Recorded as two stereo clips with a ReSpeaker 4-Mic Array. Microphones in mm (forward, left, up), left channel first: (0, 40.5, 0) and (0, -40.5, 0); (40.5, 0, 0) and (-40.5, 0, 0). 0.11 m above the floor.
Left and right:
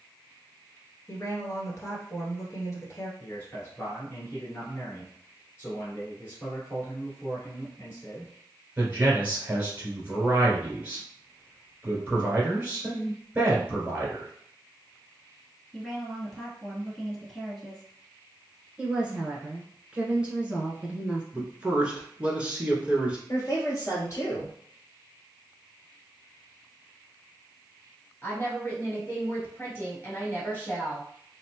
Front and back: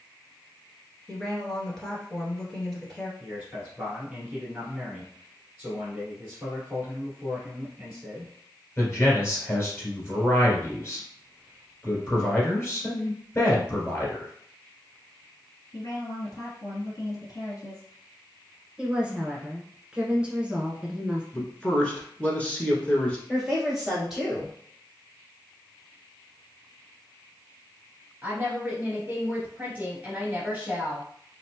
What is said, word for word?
He ran along the platform, looking into the carriage. Years passed by, and he did not marry. So one day his father called him before him and said, "The genus has two varieties, good providers and bad provider." He ran along the platform, looking into the carriages. He was, however, driven to resolve that he must. But first, let us see if there is your favorite son, too. I've never written anything worth printing, and I never shall.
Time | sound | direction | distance
1.1 | a woman speaking | 85° left | 1.4 m
3.2 | a man speaking | 130° left | 2.0 m
8.8 | a man speaking | 35° right | 1.7 m
15.7 | a woman speaking | 5° left | 2 m
18.8 | a woman speaking | 135° right | 1.1 m
21.3 | a man speaking | 45° right | 1.1 m
23.3 | a woman speaking | 105° left | 1.9 m
28.2 | a woman speaking | 125° left | 1.9 m